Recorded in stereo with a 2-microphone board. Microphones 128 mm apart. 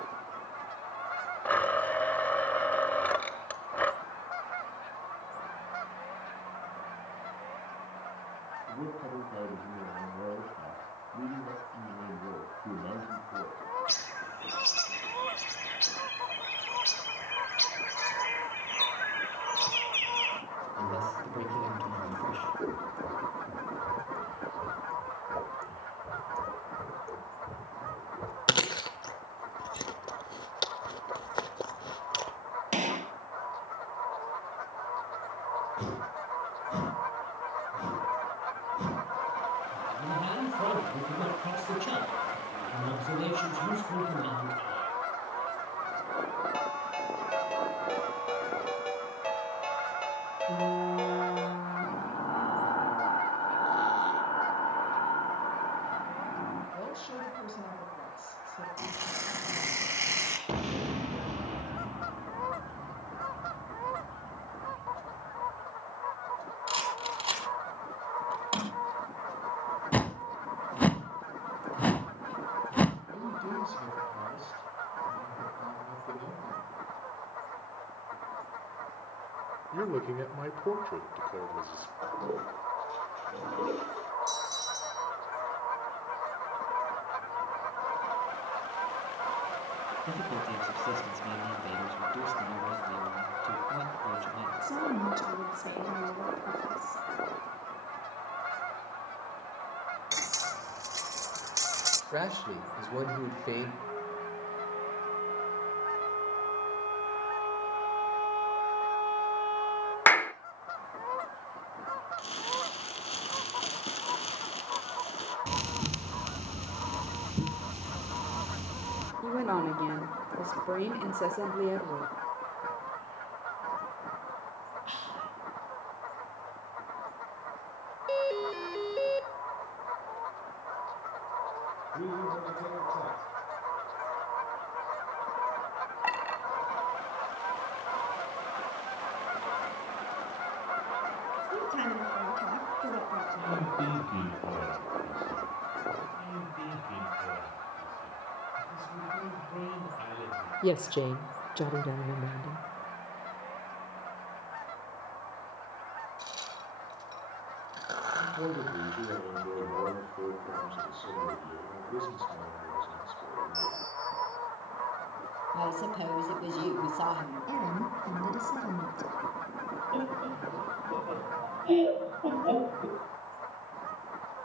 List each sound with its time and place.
1.4 s a blender: 10° left (ahead or behind), 1.1 m
8.7 s a man speaking: 50° right (ahead or behind), 3.5 m
13.9 s a bird: 20° left (ahead or behind), 1.5 m
20.8 s a man speaking: 55° right (ahead or behind), 9 m
22.6 s scissors: 20° right (ahead or behind), 1.3 m
28.5 s chewing: 35° left (ahead or behind), 1.1 m
32.7 s a gunshot: 65° right (ahead or behind), 0.5 m
35.8 s a whoosh: 55° right (ahead or behind), 8.5 m
39.9 s a man speaking: 55° right (ahead or behind), 9.5 m
46.5 s a ringtone: 10° right (ahead or behind), 5 m
50.5 s frying: 45° left (ahead or behind), 7.5 m
56.7 s a woman speaking: 45° left (ahead or behind), 4 m
58.8 s tearing paper: 20° right (ahead or behind), 2.5 m
60.5 s an explosion: 60° right (ahead or behind), 7 m
66.7 s a rattle: 45° right (ahead or behind), 4 m
69.9 s a whoosh: 10° left (ahead or behind), 0.7 m
73.1 s a man speaking: 45° right (ahead or behind), 4 m
79.7 s a man speaking: 10° right (ahead or behind), 1.5 m
82.0 s a toilet flushing: 55° right (ahead or behind), 1.7 m
84.3 s a bell: 30° right (ahead or behind), 2 m
90.1 s a man speaking: 60° right (ahead or behind), 3.5 m
94.6 s a woman speaking: 30° right (ahead or behind), 4.5 m
100.1 s cutlery clinking: 25° right (ahead or behind), 0.5 m
102.1 s a man speaking: 30° right (ahead or behind), 2.0 m
103.8 s a flute: 70° right (ahead or behind), 3.5 m
110.1 s a clap: 15° left (ahead or behind), 0.7 m
112.2 s crumpling: 50° left (ahead or behind), 1.6 m
115.5 s a thud: 55° right (ahead or behind), 0.8 m
119.2 s a woman speaking: 15° right (ahead or behind), 1.2 m
124.8 s whispering: 65° right (ahead or behind), 3.5 m
128.1 s a doorbell: centre (ahead or behind), 1.8 m
131.9 s a man speaking: 70° left (ahead or behind), 7.5 m
136.0 s a clink: 15° right (ahead or behind), 2 m
141.5 s a woman speaking: 70° right (ahead or behind), 4.5 m
143.3 s a man speaking: 40° left (ahead or behind), 3.5 m
146.2 s a man speaking: 70° left (ahead or behind), 9.5 m
150.6 s a woman speaking: 35° left (ahead or behind), 0.9 m
156.2 s a crack: 30° right (ahead or behind), 2 m
158.2 s a man speaking: 40° right (ahead or behind), 9 m
163.5 s a bell: 25° right (ahead or behind), 1.7 m
165.5 s a woman speaking: 50° right (ahead or behind), 4 m
167.5 s a woman speaking: 25° left (ahead or behind), 4 m
169.9 s laughter: 60° right (ahead or behind), 2.5 m